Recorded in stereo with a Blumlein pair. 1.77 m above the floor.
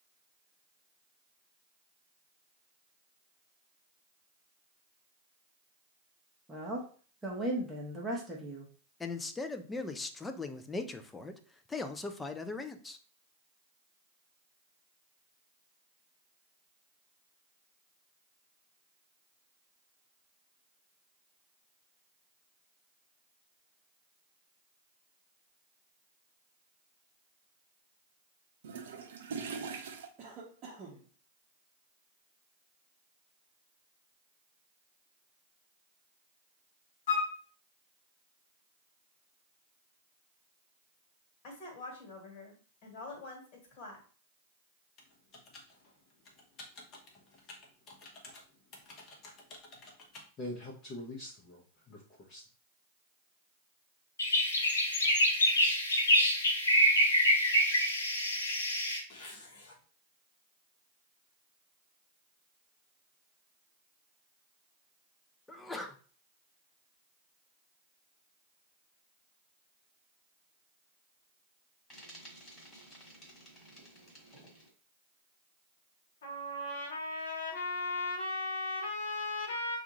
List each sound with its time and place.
6.5 s a woman speaking: 10° right, 1.0 m
9.0 s a man speaking: 15° left, 0.5 m
28.6 s a toilet flushing: 60° right, 0.6 m
30.2 s a cough: 30° right, 0.8 m
37.1 s a flute: 55° left, 0.5 m
41.4 s a woman speaking: 35° left, 1.7 m
45.0 s typing on a keyboard: 35° left, 1.0 m
50.4 s a man speaking: 35° left, 1.0 m
54.2 s a bird: 65° left, 1.1 m
59.1 s a zipper: 50° left, 1.2 m
65.5 s a sneeze: 10° left, 0.6 m
71.9 s frying: 25° left, 1.7 m
76.2 s a trumpet: 60° left, 1.1 m